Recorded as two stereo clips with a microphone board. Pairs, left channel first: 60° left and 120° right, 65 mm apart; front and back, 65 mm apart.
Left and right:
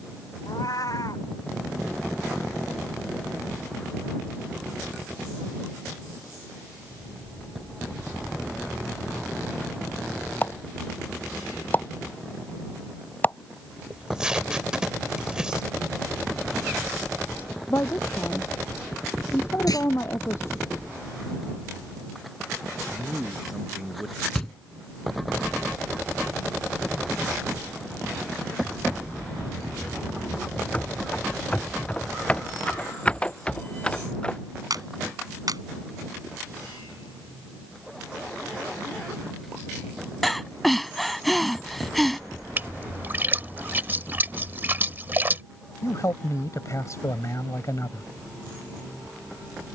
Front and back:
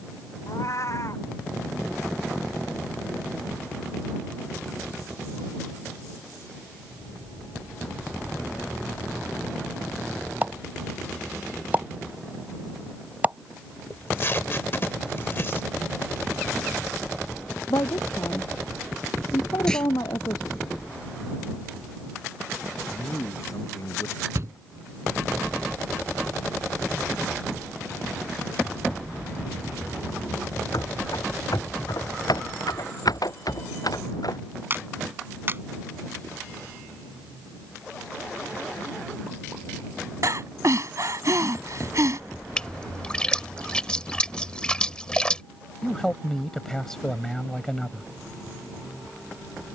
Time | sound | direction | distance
0.5 | a cat meowing | 35° left | ?
10.4 | a pop | 120° left | ?
13.9 | tape being pulled | 45° right | ?
17.7 | a woman speaking | 10° left | ?
19.7 | a clunk | 80° left | ?
22.9 | a man speaking | 35° right | ?
24.4 | a shout | 140° left | ?
30.7 | running footsteps | 5° right | ?
34.7 | a clap | 125° right | ?
40.2 | breathing | 150° left | ?
42.6 | a splash | 70° right | ?
45.8 | a man speaking | 80° left | ?